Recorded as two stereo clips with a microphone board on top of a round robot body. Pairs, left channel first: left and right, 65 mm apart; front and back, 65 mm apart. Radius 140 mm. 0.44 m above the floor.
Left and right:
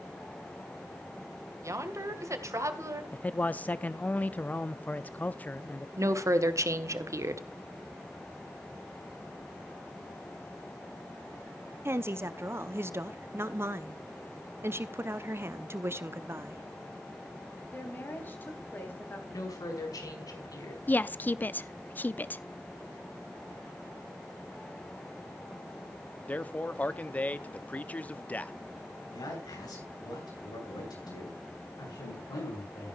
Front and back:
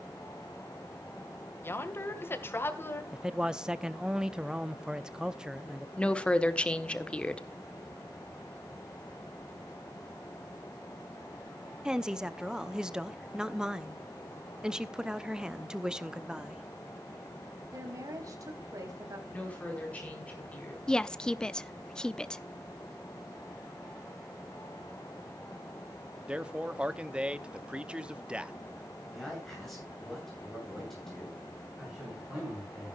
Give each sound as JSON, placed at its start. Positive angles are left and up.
{"t": 1.6, "sound": "a woman speaking", "azimuth_deg": -50, "distance_m": 2.5}
{"t": 3.1, "sound": "a man speaking", "azimuth_deg": 115, "distance_m": 0.7}
{"t": 6.0, "sound": "a woman speaking", "azimuth_deg": -70, "distance_m": 1.5}
{"t": 11.8, "sound": "a woman speaking", "azimuth_deg": -105, "distance_m": 1.1}
{"t": 17.7, "sound": "a woman speaking", "azimuth_deg": 150, "distance_m": 3.0}
{"t": 19.3, "sound": "a woman speaking", "azimuth_deg": 70, "distance_m": 5.0}
{"t": 20.9, "sound": "a woman speaking", "azimuth_deg": 65, "distance_m": 0.8}
{"t": 26.3, "sound": "a man speaking", "azimuth_deg": 125, "distance_m": 1.0}
{"t": 29.1, "sound": "a man speaking", "azimuth_deg": 85, "distance_m": 9.0}
{"t": 31.8, "sound": "a man speaking", "azimuth_deg": 100, "distance_m": 7.5}